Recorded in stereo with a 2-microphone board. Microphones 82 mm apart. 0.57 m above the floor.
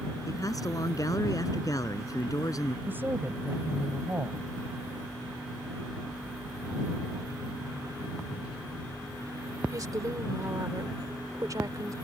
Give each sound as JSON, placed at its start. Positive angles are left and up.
{"t": 0.3, "sound": "a man speaking", "side_deg": 45}
{"t": 2.9, "sound": "a woman speaking", "side_deg": -25}
{"t": 9.7, "sound": "a woman speaking", "side_deg": -45}